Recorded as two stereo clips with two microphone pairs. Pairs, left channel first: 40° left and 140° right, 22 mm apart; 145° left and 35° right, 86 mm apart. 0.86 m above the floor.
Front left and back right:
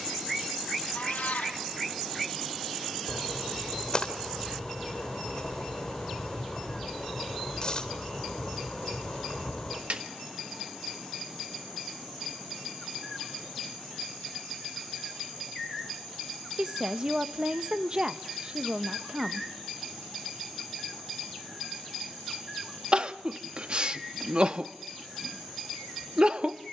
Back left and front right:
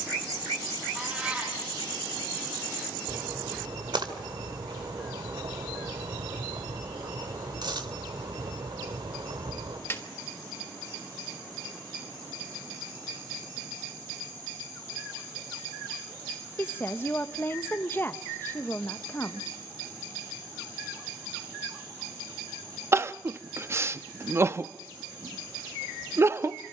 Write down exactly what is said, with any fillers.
She says you are playing some jazz. She will not come. No. No.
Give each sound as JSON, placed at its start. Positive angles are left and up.
{"t": 0.9, "sound": "a cat meowing", "azimuth_deg": 40, "distance_m": 4.5}
{"t": 3.1, "sound": "a splash", "azimuth_deg": -15, "distance_m": 2.5}
{"t": 9.9, "sound": "a snare drum", "azimuth_deg": -155, "distance_m": 1.6}
{"t": 16.6, "sound": "a woman speaking", "azimuth_deg": -165, "distance_m": 0.7}
{"t": 22.9, "sound": "crying", "azimuth_deg": -90, "distance_m": 0.6}